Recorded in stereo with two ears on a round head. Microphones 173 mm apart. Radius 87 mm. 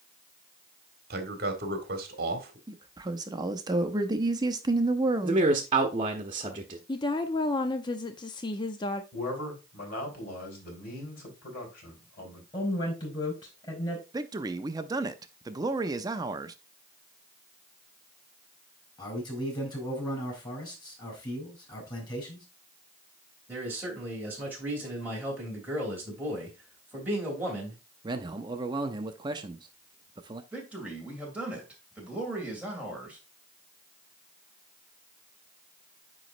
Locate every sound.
1.1 s a man speaking: 55° right (ahead or behind), 1.7 m
2.7 s a woman speaking: 20° right (ahead or behind), 0.8 m
5.2 s a man speaking: 30° right (ahead or behind), 0.9 m
6.9 s a woman speaking: 25° left (ahead or behind), 0.6 m
9.1 s a man speaking: 50° left (ahead or behind), 4.5 m
12.5 s a woman speaking: 25° left (ahead or behind), 5 m
14.1 s a man speaking: 20° right (ahead or behind), 0.5 m
19.0 s a man speaking: 25° left (ahead or behind), 3.5 m
23.5 s a man speaking: 10° right (ahead or behind), 3 m
28.0 s a man speaking: 25° right (ahead or behind), 0.6 m
30.5 s a man speaking: 10° right (ahead or behind), 2.5 m